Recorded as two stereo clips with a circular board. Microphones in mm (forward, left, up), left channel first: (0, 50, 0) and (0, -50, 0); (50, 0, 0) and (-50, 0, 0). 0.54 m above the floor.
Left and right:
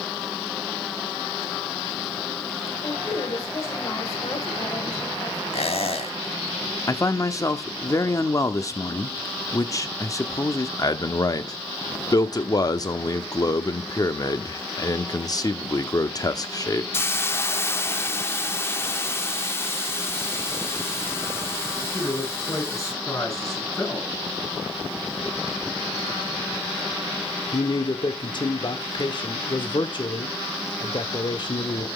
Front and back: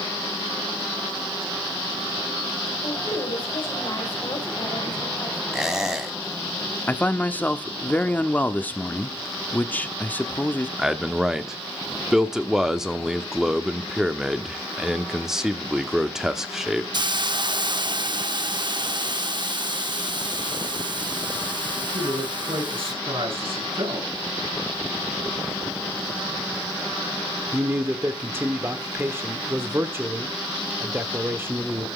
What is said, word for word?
I find myself very unwell this morning, which I suppose is... I had been right. Built it was, only of globe and pyramid, an inconceivably grotesque shape. You were quite as surprised as it felt. You knew that their continued occupation was virtually a declaration that we were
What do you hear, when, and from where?
2.8 s a woman speaking: 35° left, 3 m
5.5 s a squeak: 95° left, 1.9 m
6.9 s a man speaking: 60° left, 0.9 m
10.8 s a man speaking: 95° left, 0.8 m
16.9 s a hiss: 150° left, 0.6 m
21.9 s a man speaking: 150° left, 7 m
27.5 s a man speaking: 115° left, 1.0 m